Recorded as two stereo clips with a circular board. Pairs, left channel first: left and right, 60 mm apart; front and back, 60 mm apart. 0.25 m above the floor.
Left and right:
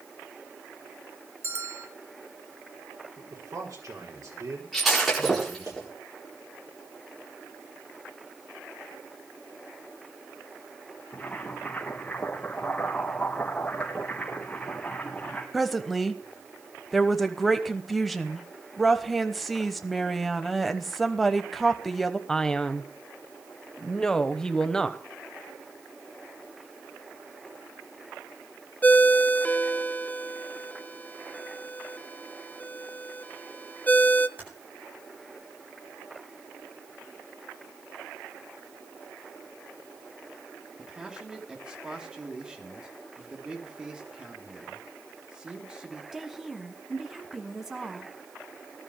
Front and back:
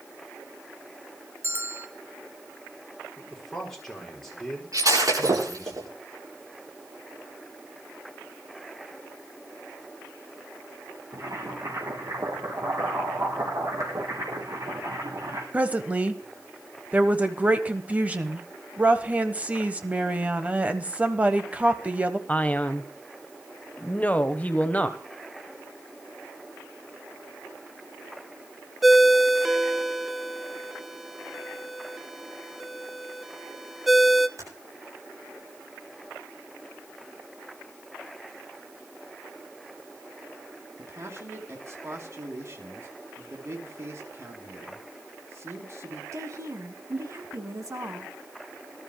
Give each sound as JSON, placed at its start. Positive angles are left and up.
{"t": 1.4, "sound": "a bell", "azimuth_deg": -135, "distance_m": 1.2}
{"t": 3.2, "sound": "a man speaking", "azimuth_deg": -80, "distance_m": 5.5}
{"t": 4.7, "sound": "breaking glass", "azimuth_deg": 180, "distance_m": 8.5}
{"t": 11.1, "sound": "boiling", "azimuth_deg": 160, "distance_m": 4.0}
{"t": 15.5, "sound": "a woman speaking", "azimuth_deg": 175, "distance_m": 1.1}
{"t": 22.3, "sound": "a man speaking", "azimuth_deg": 25, "distance_m": 1.1}
{"t": 28.8, "sound": "a ringtone", "azimuth_deg": 100, "distance_m": 0.5}
{"t": 34.4, "sound": "typing on a keyboard", "azimuth_deg": -150, "distance_m": 8.5}
{"t": 40.8, "sound": "a man speaking", "azimuth_deg": -165, "distance_m": 2.5}
{"t": 46.1, "sound": "a woman speaking", "azimuth_deg": -170, "distance_m": 2.0}